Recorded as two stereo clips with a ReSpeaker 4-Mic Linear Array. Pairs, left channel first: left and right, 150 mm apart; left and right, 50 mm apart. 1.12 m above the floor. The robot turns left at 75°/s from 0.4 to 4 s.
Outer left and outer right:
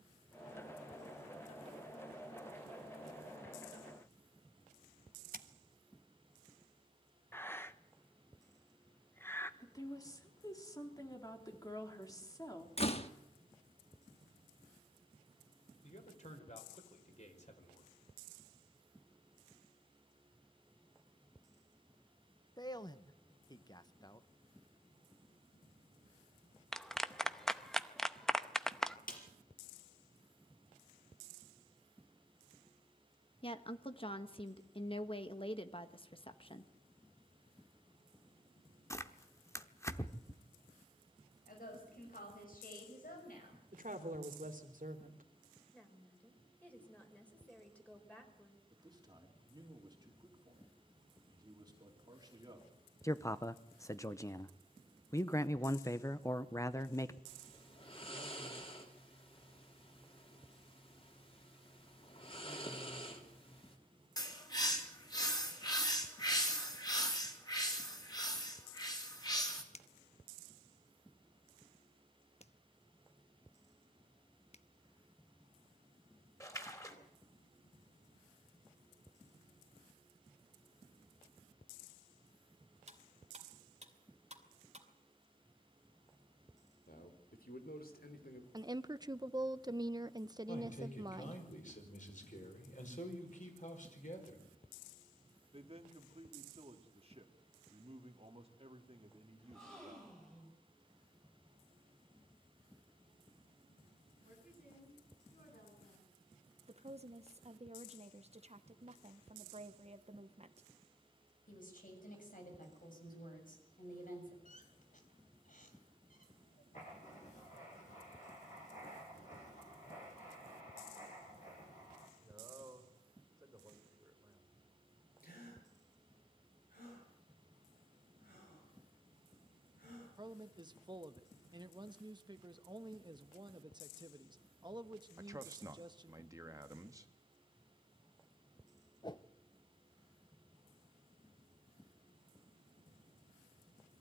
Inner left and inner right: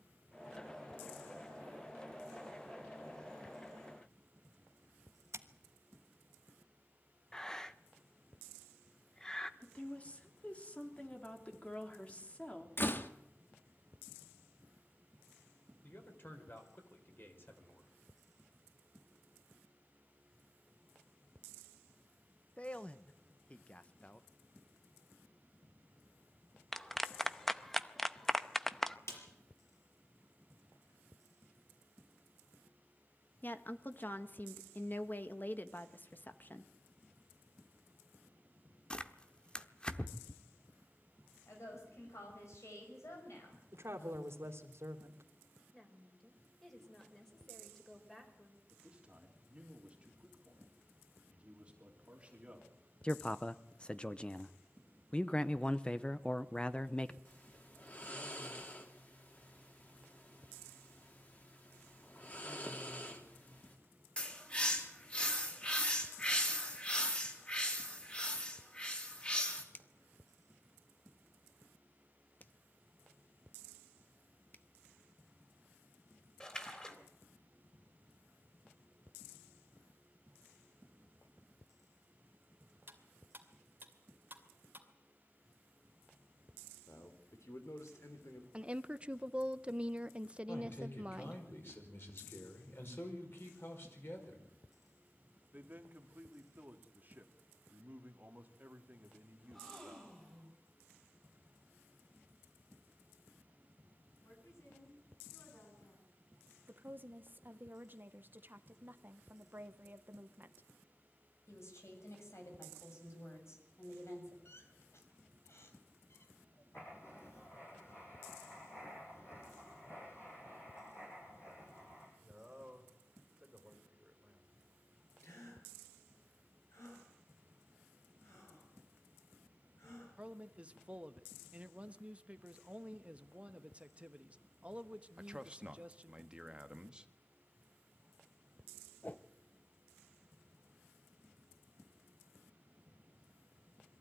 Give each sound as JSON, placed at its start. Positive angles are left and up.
{"t": 5.3, "sound": "scissors", "side_deg": -70, "distance_m": 1.3}
{"t": 7.3, "sound": "breathing", "side_deg": 15, "distance_m": 1.0}
{"t": 9.6, "sound": "a woman speaking", "side_deg": 25, "distance_m": 3.0}
{"t": 12.8, "sound": "a door slam", "side_deg": 45, "distance_m": 1.2}
{"t": 15.8, "sound": "a man speaking", "side_deg": 50, "distance_m": 4.0}
{"t": 22.6, "sound": "a man speaking", "side_deg": 25, "distance_m": 1.0}
{"t": 26.7, "sound": "a clap", "side_deg": 5, "distance_m": 0.7}
{"t": 29.1, "sound": "a snare drum", "side_deg": 65, "distance_m": 5.0}
{"t": 33.4, "sound": "a woman speaking", "side_deg": 40, "distance_m": 1.4}
{"t": 38.9, "sound": "tearing paper", "side_deg": 20, "distance_m": 1.0}
{"t": 41.5, "sound": "a woman speaking", "side_deg": 70, "distance_m": 5.5}
{"t": 43.7, "sound": "a woman speaking", "side_deg": -60, "distance_m": 3.0}
{"t": 45.7, "sound": "a woman speaking", "side_deg": 10, "distance_m": 5.5}
{"t": 48.7, "sound": "a man speaking", "side_deg": -25, "distance_m": 3.0}
{"t": 53.0, "sound": "a man speaking", "side_deg": 20, "distance_m": 0.6}
{"t": 57.2, "sound": "snoring", "side_deg": 35, "distance_m": 3.0}
{"t": 64.2, "sound": "a bird", "side_deg": 25, "distance_m": 3.0}
{"t": 69.7, "sound": "a finger snap", "side_deg": 45, "distance_m": 0.9}
{"t": 76.4, "sound": "a splash", "side_deg": 20, "distance_m": 3.0}
{"t": 82.9, "sound": "cutlery clinking", "side_deg": -45, "distance_m": 2.5}
{"t": 86.9, "sound": "a man speaking", "side_deg": 90, "distance_m": 3.0}
{"t": 88.5, "sound": "a woman speaking", "side_deg": -25, "distance_m": 0.9}
{"t": 90.5, "sound": "a man speaking", "side_deg": 55, "distance_m": 5.0}
{"t": 95.5, "sound": "a man speaking", "side_deg": -40, "distance_m": 2.5}
{"t": 99.4, "sound": "a gasp", "side_deg": 10, "distance_m": 7.0}
{"t": 104.2, "sound": "a woman speaking", "side_deg": 65, "distance_m": 9.0}
{"t": 106.7, "sound": "a woman speaking", "side_deg": -45, "distance_m": 1.0}
{"t": 111.5, "sound": "a woman speaking", "side_deg": 65, "distance_m": 7.5}
{"t": 114.5, "sound": "a squeak", "side_deg": 60, "distance_m": 3.0}
{"t": 116.7, "sound": "writing", "side_deg": 55, "distance_m": 8.0}
{"t": 122.2, "sound": "a man speaking", "side_deg": -15, "distance_m": 4.0}
{"t": 125.2, "sound": "a gasp", "side_deg": 70, "distance_m": 8.5}
{"t": 130.2, "sound": "a man speaking", "side_deg": -30, "distance_m": 1.2}
{"t": 135.2, "sound": "a man speaking", "side_deg": -20, "distance_m": 1.5}
{"t": 139.0, "sound": "a whoosh", "side_deg": 30, "distance_m": 0.6}